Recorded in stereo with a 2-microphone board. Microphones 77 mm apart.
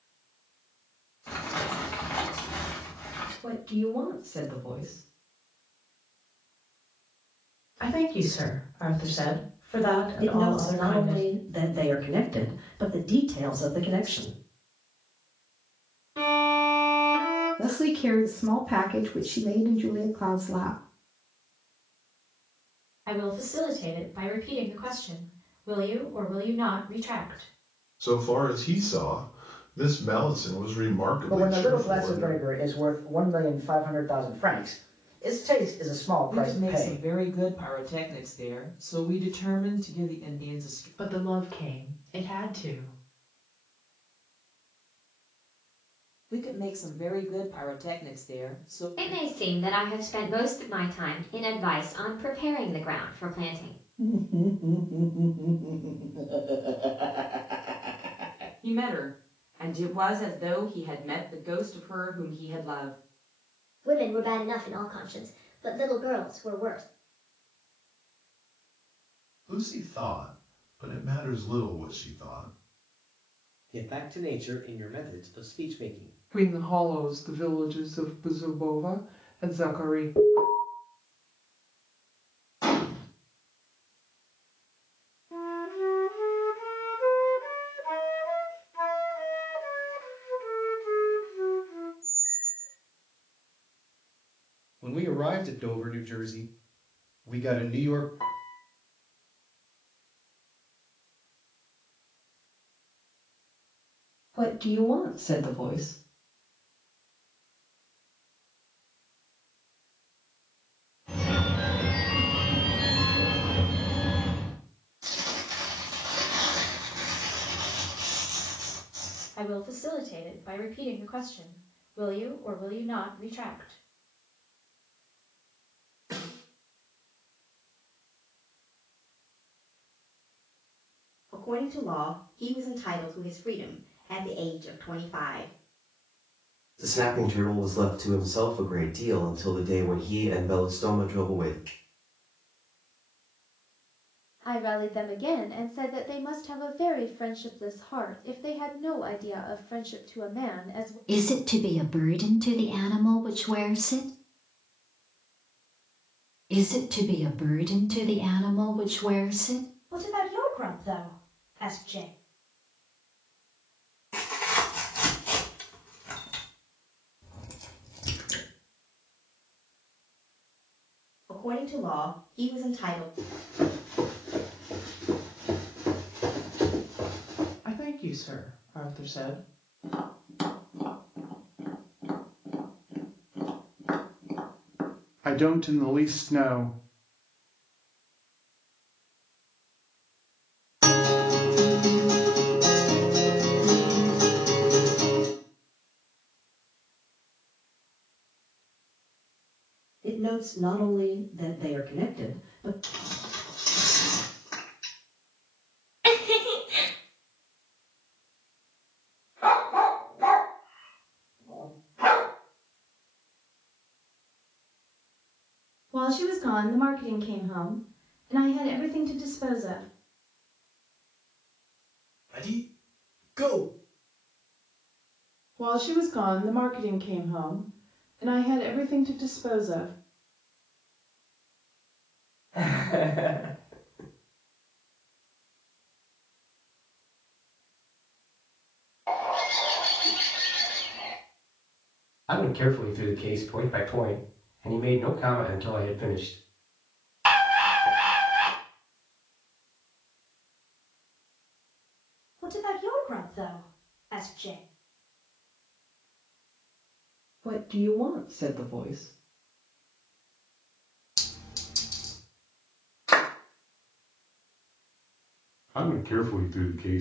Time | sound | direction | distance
1.3 | crumpling | 30° left (ahead or behind) | 1.4 m
3.4 | a woman speaking | 55° right (ahead or behind) | 1.6 m
7.8 | a woman speaking | 45° left (ahead or behind) | 1.6 m
10.2 | a man speaking | 65° right (ahead or behind) | 1.7 m
16.2 | a violin | 55° right (ahead or behind) | 2 m
17.6 | a woman speaking | 5° right (ahead or behind) | 0.7 m
23.1 | a woman speaking | 50° right (ahead or behind) | 1.8 m
28.0 | a man speaking | 40° left (ahead or behind) | 1.1 m
31.3 | a man speaking | 45° right (ahead or behind) | 1.9 m
36.3 | a woman speaking | 40° left (ahead or behind) | 1.6 m
41.0 | a woman speaking | 35° left (ahead or behind) | 1.1 m
46.3 | a woman speaking | 45° left (ahead or behind) | 0.7 m
49.0 | a woman speaking | 50° left (ahead or behind) | 1.3 m
54.0 | laughter | 70° right (ahead or behind) | 1.4 m
58.6 | a woman speaking | 65° right (ahead or behind) | 1.2 m
63.9 | a woman speaking | 80° right | 1.3 m
69.5 | a man speaking | 75° right (ahead or behind) | 1.9 m
73.7 | a man speaking | 75° right (ahead or behind) | 0.8 m
76.3 | a woman speaking | 5° right (ahead or behind) | 0.9 m
80.2 | an alarm | 65° left (ahead or behind) | 1.6 m
82.6 | a gunshot | 50° left (ahead or behind) | 1.0 m
85.3 | a flute | 30° left (ahead or behind) | 0.5 m
92.0 | a squeak | 40° right (ahead or behind) | 1.0 m
94.8 | a man speaking | 5° left (ahead or behind) | 0.7 m
98.2 | a piano | 60° left (ahead or behind) | 0.7 m
104.4 | a woman speaking | 60° left (ahead or behind) | 1.1 m
111.1 | a phone ringing | 10° left (ahead or behind) | 0.6 m
115.0 | tearing paper | 50° right (ahead or behind) | 0.7 m
119.4 | a woman speaking | 80° left | 1.4 m
126.1 | a snare drum | 45° right (ahead or behind) | 2.0 m
131.3 | a woman speaking | 45° left (ahead or behind) | 1.0 m
136.8 | a man speaking | 50° right (ahead or behind) | 1.3 m
141.7 | a finger snap | 70° right (ahead or behind) | 1.7 m
144.4 | a woman speaking | 55° left (ahead or behind) | 0.6 m
151.1 | a woman speaking | 5° left (ahead or behind) | 0.6 m
156.5 | a woman speaking | 10° right (ahead or behind) | 0.8 m
159.9 | a woman speaking | 80° right | 2.0 m
164.1 | tearing paper | 25° left (ahead or behind) | 0.6 m
167.2 | a crack | 50° left (ahead or behind) | 0.5 m
171.3 | a woman speaking | 85° left | 1.1 m
173.2 | running footsteps | 30° left (ahead or behind) | 1.8 m
177.7 | a woman speaking | 50° left (ahead or behind) | 0.8 m
179.8 | tapping | 5° right (ahead or behind) | 0.9 m
185.2 | a man speaking | 15° right (ahead or behind) | 0.5 m
190.8 | a guitar | 50° right (ahead or behind) | 1.3 m
200.0 | a man speaking | 80° right | 1.2 m
202.8 | tearing paper | 50° left (ahead or behind) | 1.6 m
206.0 | a giggle | 30° right (ahead or behind) | 1.2 m
209.4 | a dog barking | 25° left (ahead or behind) | 1.1 m
215.9 | a woman speaking | 80° right | 1.7 m
222.3 | a man speaking | 50° right (ahead or behind) | 1.6 m
225.6 | a woman speaking | 70° right (ahead or behind) | 1.1 m
232.6 | laughter | 65° left (ahead or behind) | 1.1 m
239.1 | a bird | 20° left (ahead or behind) | 0.6 m
242.3 | a man speaking | 75° left (ahead or behind) | 1.7 m
247.2 | a scream | 15° right (ahead or behind) | 0.9 m
252.4 | a woman speaking | 70° left (ahead or behind) | 1.3 m
257.4 | a woman speaking | 55° right (ahead or behind) | 0.5 m
261.2 | a clink | 45° left (ahead or behind) | 0.6 m
263.1 | a clap | 45° left (ahead or behind) | 1.0 m
265.8 | a man speaking | 40° left (ahead or behind) | 1.0 m